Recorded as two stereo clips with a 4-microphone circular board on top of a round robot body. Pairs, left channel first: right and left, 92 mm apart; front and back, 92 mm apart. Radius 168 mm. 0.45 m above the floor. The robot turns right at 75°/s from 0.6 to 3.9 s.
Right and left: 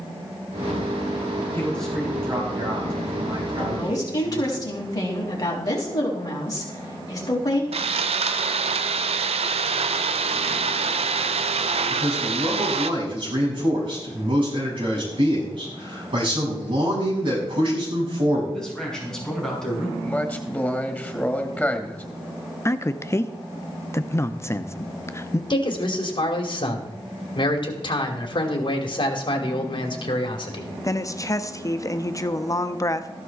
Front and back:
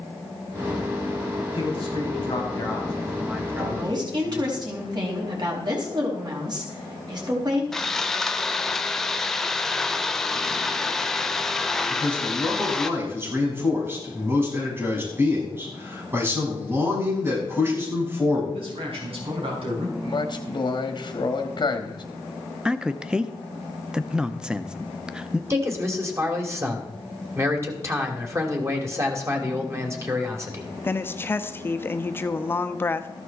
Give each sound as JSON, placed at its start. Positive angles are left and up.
{"t": 1.5, "sound": "a man speaking", "azimuth_deg": -25, "distance_m": 5.5}
{"t": 3.6, "sound": "a woman speaking", "azimuth_deg": -165, "distance_m": 4.5}
{"t": 7.7, "sound": "sawing", "azimuth_deg": 85, "distance_m": 0.6}
{"t": 11.9, "sound": "a man speaking", "azimuth_deg": 115, "distance_m": 6.5}
{"t": 18.5, "sound": "a man speaking", "azimuth_deg": -175, "distance_m": 5.0}
{"t": 20.0, "sound": "a man speaking", "azimuth_deg": -15, "distance_m": 1.8}
{"t": 22.6, "sound": "a man speaking", "azimuth_deg": -110, "distance_m": 1.1}
{"t": 25.5, "sound": "a man speaking", "azimuth_deg": -120, "distance_m": 3.0}
{"t": 30.8, "sound": "a woman speaking", "azimuth_deg": -55, "distance_m": 1.1}